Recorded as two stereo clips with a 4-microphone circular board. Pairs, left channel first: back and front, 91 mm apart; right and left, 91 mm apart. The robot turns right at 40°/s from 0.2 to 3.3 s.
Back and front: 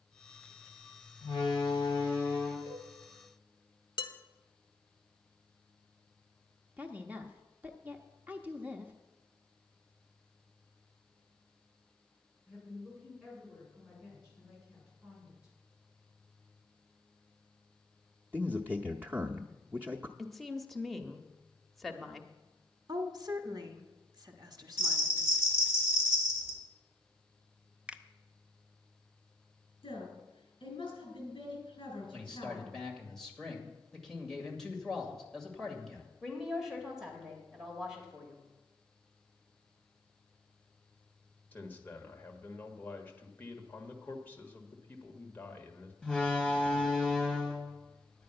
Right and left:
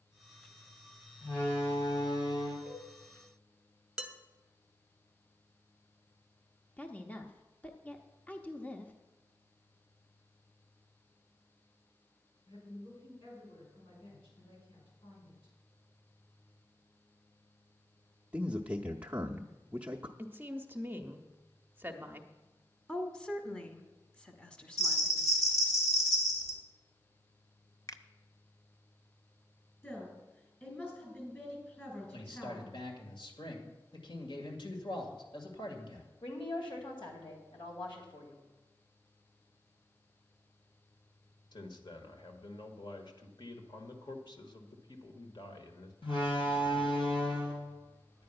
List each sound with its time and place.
1.2 s a door slam: 165° right, 3 m; by 2.6 s 110° right, 3 m
2.7 s a cowbell: 160° left, 1.5 m; by 2.9 s 170° left, 1.5 m
4.0 s dishes clattering: 170° left, 1.3 m
6.8 s a woman speaking: 40° right, 0.7 m
12.5 s a woman speaking: 80° right, 6.5 m
18.3 s a man speaking: 40° left, 0.7 m
20.2 s a woman speaking: 95° left, 0.9 m
22.9 s a woman speaking: 15° right, 1.2 m
24.8 s a bell: 130° right, 1.6 m
27.9 s a finger snap: 70° right, 0.6 m
29.8 s a woman speaking: 160° right, 4.5 m
32.1 s a man speaking: 95° right, 2 m
36.2 s a woman speaking: 85° right, 2.5 m
41.5 s a man speaking: 115° right, 1.5 m
46.0 s a door slam: 100° right, 2.5 m